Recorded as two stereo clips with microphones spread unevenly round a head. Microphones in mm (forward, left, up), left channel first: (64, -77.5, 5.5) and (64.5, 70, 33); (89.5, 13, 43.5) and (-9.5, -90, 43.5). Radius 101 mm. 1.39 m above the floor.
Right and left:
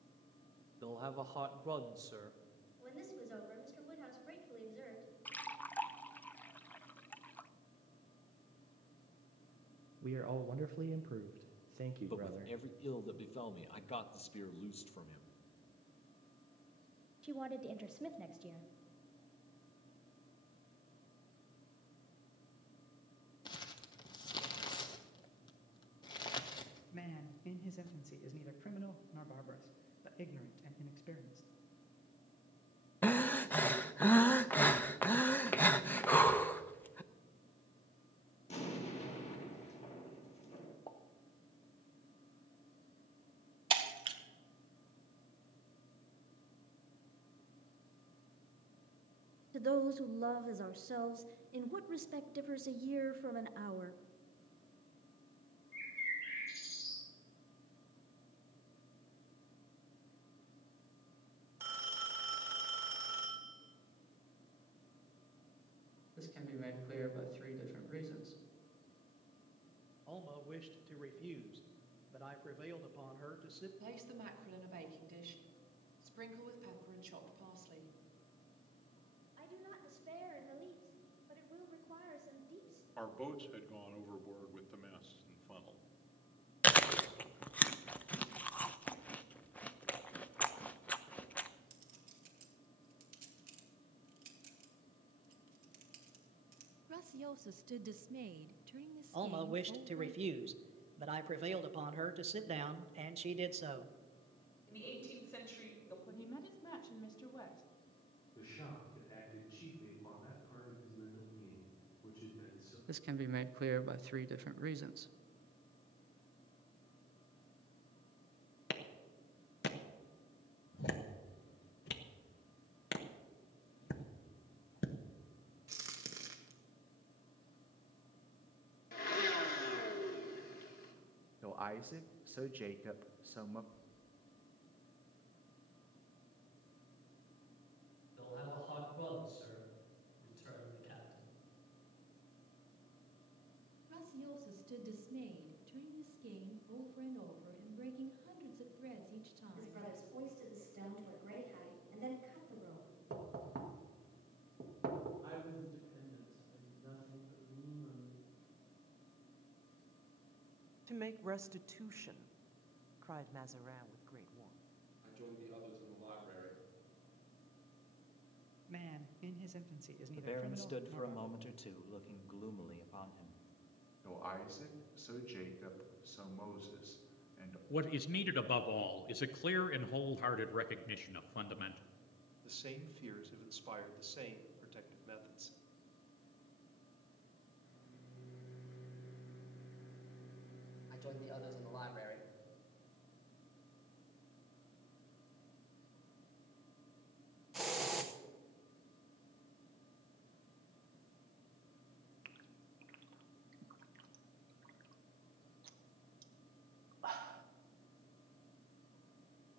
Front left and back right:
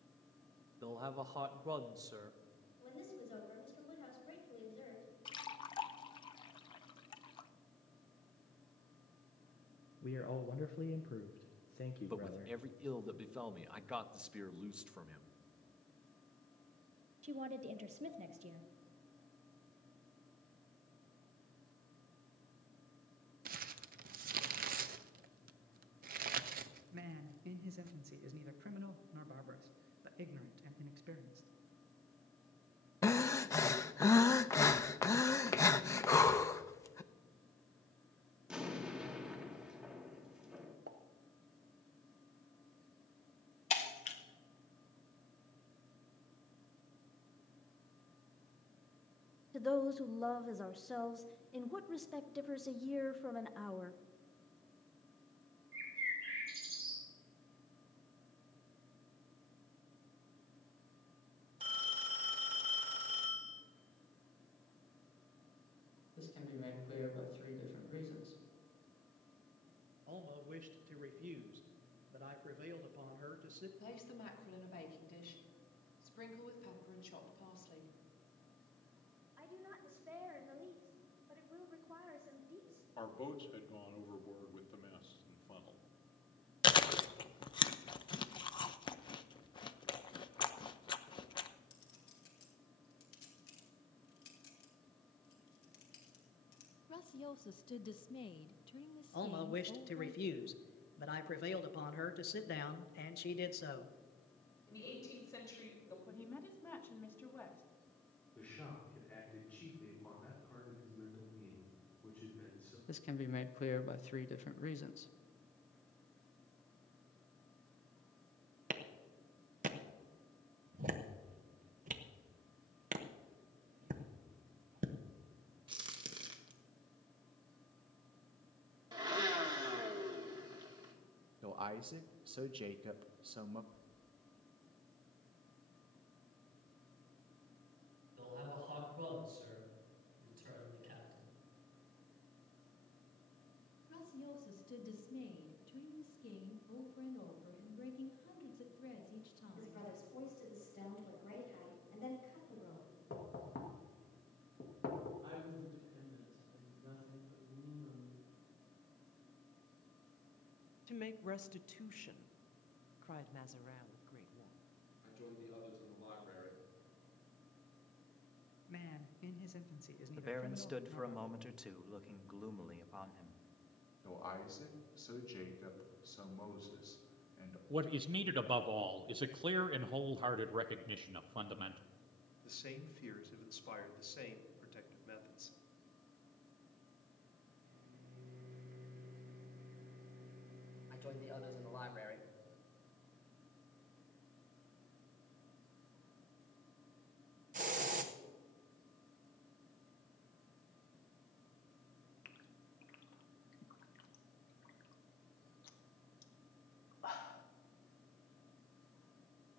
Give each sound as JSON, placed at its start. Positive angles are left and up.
{"t": 0.8, "sound": "a man speaking", "azimuth_deg": 165, "distance_m": 0.7}
{"t": 2.8, "sound": "a woman speaking", "azimuth_deg": 0, "distance_m": 6.0}
{"t": 5.2, "sound": "a splash", "azimuth_deg": -5, "distance_m": 0.5}
{"t": 10.0, "sound": "a man speaking", "azimuth_deg": 85, "distance_m": 0.6}
{"t": 12.1, "sound": "a man speaking", "azimuth_deg": -50, "distance_m": 1.0}
{"t": 17.2, "sound": "a woman speaking", "azimuth_deg": 175, "distance_m": 0.8}
{"t": 23.4, "sound": "crumpling", "azimuth_deg": -150, "distance_m": 0.5}
{"t": 26.9, "sound": "a man speaking", "azimuth_deg": -145, "distance_m": 0.9}
{"t": 33.0, "sound": "breathing", "azimuth_deg": -20, "distance_m": 0.7}
{"t": 38.5, "sound": "an explosion", "azimuth_deg": -50, "distance_m": 2.0}
{"t": 40.9, "sound": "a pop", "azimuth_deg": -165, "distance_m": 0.5}
{"t": 43.7, "sound": "breaking glass", "azimuth_deg": 85, "distance_m": 1.1}
{"t": 49.5, "sound": "a woman speaking", "azimuth_deg": 135, "distance_m": 0.5}
{"t": 55.7, "sound": "a bird", "azimuth_deg": -170, "distance_m": 3.5}
{"t": 61.6, "sound": "a phone ringing", "azimuth_deg": 165, "distance_m": 1.4}
{"t": 66.2, "sound": "a man speaking", "azimuth_deg": 0, "distance_m": 6.0}
{"t": 70.1, "sound": "a man speaking", "azimuth_deg": 175, "distance_m": 0.9}
{"t": 73.8, "sound": "a woman speaking", "azimuth_deg": 75, "distance_m": 2.5}
{"t": 79.4, "sound": "a woman speaking", "azimuth_deg": 150, "distance_m": 1.8}
{"t": 83.0, "sound": "a man speaking", "azimuth_deg": -10, "distance_m": 1.6}
{"t": 86.6, "sound": "chewing", "azimuth_deg": -10, "distance_m": 0.8}
{"t": 91.7, "sound": "a clink", "azimuth_deg": 75, "distance_m": 2.0}
{"t": 96.9, "sound": "a woman speaking", "azimuth_deg": 90, "distance_m": 0.5}
{"t": 99.1, "sound": "a man speaking", "azimuth_deg": 50, "distance_m": 1.0}
{"t": 104.7, "sound": "a woman speaking", "azimuth_deg": -20, "distance_m": 4.0}
{"t": 106.1, "sound": "a woman speaking", "azimuth_deg": -30, "distance_m": 2.5}
{"t": 108.3, "sound": "a man speaking", "azimuth_deg": -30, "distance_m": 4.0}
{"t": 112.9, "sound": "a man speaking", "azimuth_deg": 90, "distance_m": 0.6}
{"t": 118.7, "sound": "a clap", "azimuth_deg": -110, "distance_m": 0.8}
{"t": 125.7, "sound": "a crack", "azimuth_deg": 165, "distance_m": 0.9}
{"t": 128.9, "sound": "a blender", "azimuth_deg": -75, "distance_m": 2.0}
{"t": 131.4, "sound": "a man speaking", "azimuth_deg": 175, "distance_m": 0.6}
{"t": 133.7, "sound": "a whoosh", "azimuth_deg": -20, "distance_m": 3.5}
{"t": 138.2, "sound": "a man speaking", "azimuth_deg": -125, "distance_m": 6.5}
{"t": 143.9, "sound": "a woman speaking", "azimuth_deg": 80, "distance_m": 2.0}
{"t": 149.6, "sound": "a woman speaking", "azimuth_deg": 85, "distance_m": 7.0}
{"t": 153.1, "sound": "knocking", "azimuth_deg": 80, "distance_m": 1.7}
{"t": 155.2, "sound": "a woman speaking", "azimuth_deg": 165, "distance_m": 5.0}
{"t": 160.9, "sound": "a woman speaking", "azimuth_deg": 25, "distance_m": 0.6}
{"t": 165.0, "sound": "a man speaking", "azimuth_deg": 60, "distance_m": 3.5}
{"t": 168.7, "sound": "a man speaking", "azimuth_deg": 50, "distance_m": 0.9}
{"t": 170.2, "sound": "a man speaking", "azimuth_deg": -50, "distance_m": 1.1}
{"t": 174.0, "sound": "a man speaking", "azimuth_deg": -15, "distance_m": 2.0}
{"t": 177.7, "sound": "a man speaking", "azimuth_deg": -80, "distance_m": 0.5}
{"t": 182.4, "sound": "a man speaking", "azimuth_deg": 40, "distance_m": 1.6}
{"t": 187.7, "sound": "a microwave", "azimuth_deg": -110, "distance_m": 1.0}
{"t": 190.9, "sound": "a man speaking", "azimuth_deg": -30, "distance_m": 4.0}
{"t": 197.5, "sound": "a hiss", "azimuth_deg": 175, "distance_m": 0.6}
{"t": 202.2, "sound": "a gasp", "azimuth_deg": 75, "distance_m": 1.0}